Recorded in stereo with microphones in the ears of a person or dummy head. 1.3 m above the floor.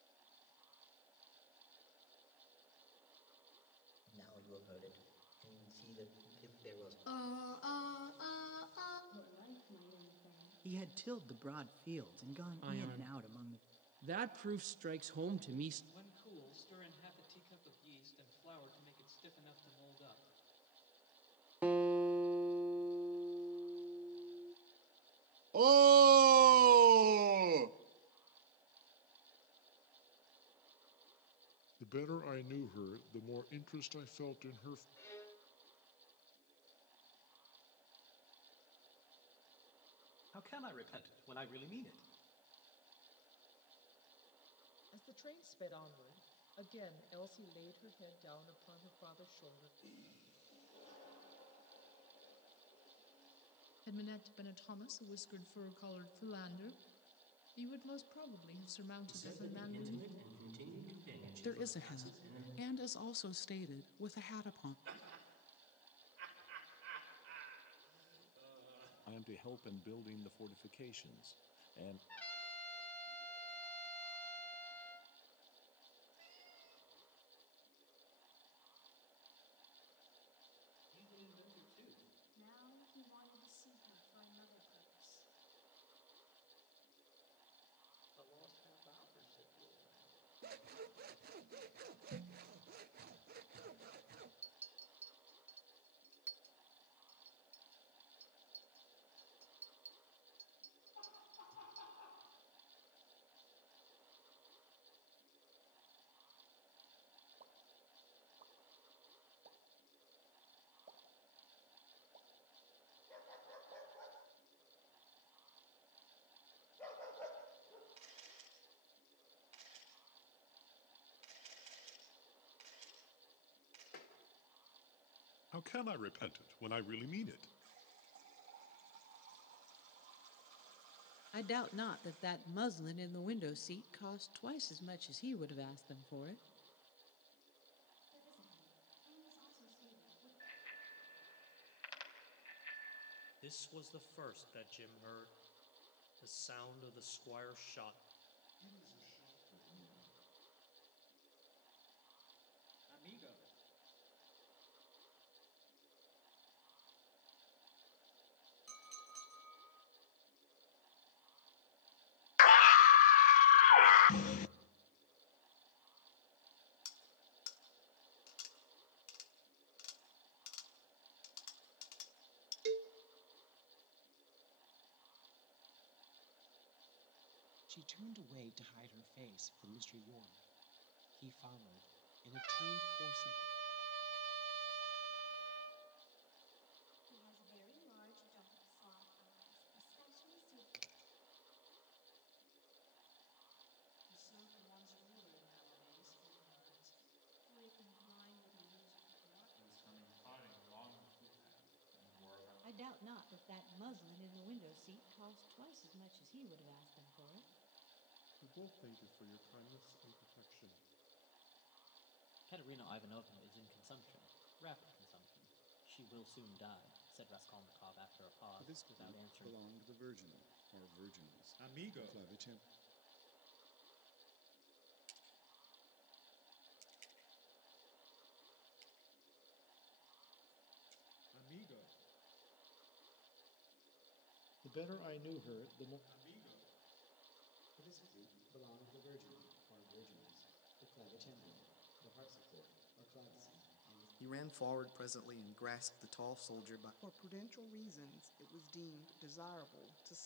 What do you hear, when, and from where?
4.1 s a man speaking: 25° left (ahead or behind), 6.5 m; by 7.0 s 10° left (ahead or behind), 4 m
7.1 s singing: 80° left, 1.7 m
9.1 s a woman speaking: 40° left (ahead or behind), 3 m
10.6 s a man speaking: 10° right (ahead or behind), 0.6 m
12.6 s a man speaking: 45° right (ahead or behind), 0.7 m
15.9 s a man speaking: 35° left (ahead or behind), 3.5 m
21.6 s a guitar: 5° right (ahead or behind), 0.8 m
25.5 s a shout: 50° right (ahead or behind), 0.6 m
31.8 s a man speaking: 55° left (ahead or behind), 0.5 m
35.0 s a violin: 20° left (ahead or behind), 1.4 m
40.3 s a man speaking: 10° left (ahead or behind), 1.6 m
44.9 s a woman speaking: 30° left (ahead or behind), 1.4 m
49.8 s a toilet flushing: 35° left (ahead or behind), 7.5 m
53.9 s a woman speaking: 65° left (ahead or behind), 1.3 m
59.1 s a man speaking: 60° right (ahead or behind), 9 m
61.4 s a woman speaking: 55° left (ahead or behind), 0.7 m
64.8 s laughter: 65° right (ahead or behind), 6.5 m
69.1 s a man speaking: 45° left (ahead or behind), 0.5 m
72.1 s a trumpet: 10° left (ahead or behind), 2.5 m
76.1 s a cat meowing: 45° right (ahead or behind), 4.5 m
80.9 s a man speaking: 45° left (ahead or behind), 4.5 m
82.3 s a woman speaking: 75° left (ahead or behind), 3 m
88.2 s a man speaking: 25° left (ahead or behind), 4 m
90.4 s scissors: 50° right (ahead or behind), 0.8 m
94.4 s a clink: 10° right (ahead or behind), 0.7 m
101.0 s laughter: 60° left (ahead or behind), 9 m
107.4 s a pop: 45° right (ahead or behind), 3 m
113.1 s a dog barking: 10° left (ahead or behind), 5.5 m
118.0 s a camera shutter: 40° right (ahead or behind), 9.5 m
123.9 s tapping: 55° left (ahead or behind), 2 m
125.5 s a man speaking: 55° left (ahead or behind), 0.5 m
127.6 s a running tap: 45° right (ahead or behind), 6 m
131.3 s a woman speaking: 50° left (ahead or behind), 0.6 m
138.1 s a woman speaking: 15° right (ahead or behind), 9.5 m
140.4 s a bicycle bell: 30° left (ahead or behind), 4.5 m
143.4 s a man speaking: 55° left (ahead or behind), 1.0 m
148.6 s a man speaking: 80° left, 9 m
152.9 s a man speaking: 5° right (ahead or behind), 3 m
158.7 s a clink: centre (ahead or behind), 4.5 m
162.4 s a scream: 50° left (ahead or behind), 0.5 m
166.8 s cutlery clinking: 55° left (ahead or behind), 1.7 m
172.7 s a cowbell: 55° right (ahead or behind), 0.7 m
177.7 s a woman speaking: 35° right (ahead or behind), 0.8 m
182.3 s a trumpet: 80° right, 2.5 m
187.1 s a woman speaking: 50° left (ahead or behind), 6.5 m
190.7 s a finger snap: centre (ahead or behind), 0.6 m
194.1 s a woman speaking: 40° left (ahead or behind), 8.5 m
199.6 s a man speaking: 10° left (ahead or behind), 10 m
202.6 s a woman speaking: 40° right (ahead or behind), 1.7 m
208.4 s a man speaking: 65° left (ahead or behind), 1.1 m
212.5 s a man speaking: 35° left (ahead or behind), 1.2 m
218.6 s a man speaking: 60° right (ahead or behind), 1.0 m
221.6 s a man speaking: 55° right (ahead or behind), 1.5 m
225.1 s a crack: 50° right (ahead or behind), 4 m
231.3 s a man speaking: 55° left (ahead or behind), 1.3 m
234.6 s a man speaking: 30° left (ahead or behind), 1.1 m
236.1 s a man speaking: 80° left, 3.5 m
237.8 s a man speaking: 40° left (ahead or behind), 5 m
244.2 s a man speaking: 75° left (ahead or behind), 0.8 m
247.0 s a woman speaking: 15° left (ahead or behind), 1.0 m